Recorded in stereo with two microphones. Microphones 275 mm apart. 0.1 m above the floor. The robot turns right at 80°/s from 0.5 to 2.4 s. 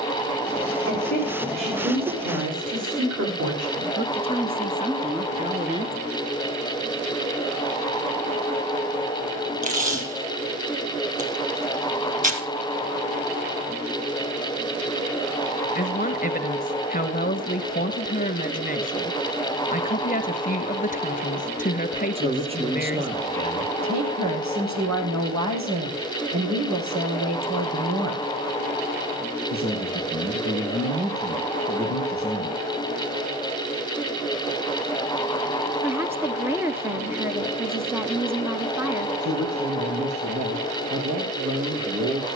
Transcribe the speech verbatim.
As one evidence how Wellesley haunted her imagination, I copy out a few of the titles to her pages in various books. Take her, since you are no wiser, and we will sail away toward the north. As I was declared, they would lead me to it, but would not disarm me. Perhaps the greater friend heard it as he sat musing by the fire. To which one I wish to know, I'd like to learn the old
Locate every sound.
0.9 s a woman speaking: 120° left, 7.5 m; by 3.9 s 115° right, 7.5 m
4.0 s a woman speaking: 20° right (ahead or behind), 1.5 m
9.6 s tape being pulled: 30° right (ahead or behind), 3 m
15.8 s a woman speaking: 30° left (ahead or behind), 1.3 m
22.1 s a man speaking: 20° right (ahead or behind), 2 m
23.8 s a woman speaking: 75° right (ahead or behind), 4 m
29.5 s a man speaking: 50° right (ahead or behind), 2.5 m
35.8 s a woman speaking: 10° right (ahead or behind), 1.1 m
39.2 s a man speaking: 60° right (ahead or behind), 3 m